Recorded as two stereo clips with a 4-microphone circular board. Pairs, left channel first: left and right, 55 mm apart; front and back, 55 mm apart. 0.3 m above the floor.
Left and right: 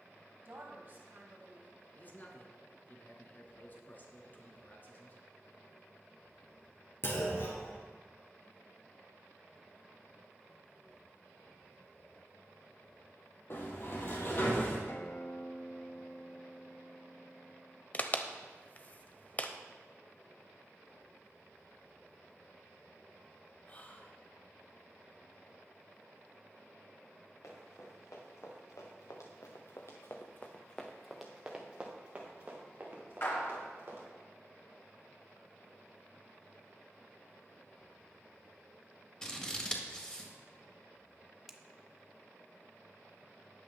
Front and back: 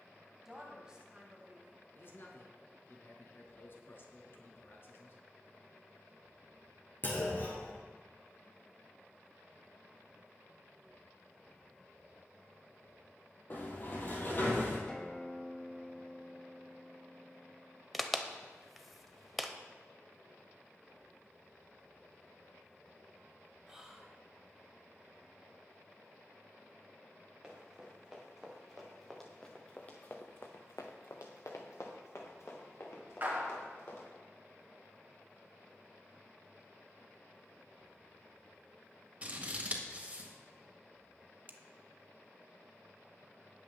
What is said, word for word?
Daughters, I believe. It is nothing. You haven't had clothes for us to go between paroxysms.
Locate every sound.
0.5 s a woman speaking: 100° right, 1.9 m; by 1.7 s 135° right, 1.5 m
1.9 s a man speaking: 40° left, 3 m
7.0 s a clunk: 50° left, 3 m
13.5 s a sliding door: 50° left, 3.5 m
14.9 s a guitar: 75° left, 0.9 m
17.9 s a crack: 90° left, 0.8 m
23.7 s whispering: 110° left, 1.2 m
27.4 s running footsteps: 100° left, 5 m; by 34.1 s 45° right, 5.5 m
33.2 s a clap: 125° left, 3.5 m
39.2 s scissors: 150° left, 1.6 m
41.5 s a finger snap: 175° right, 1.0 m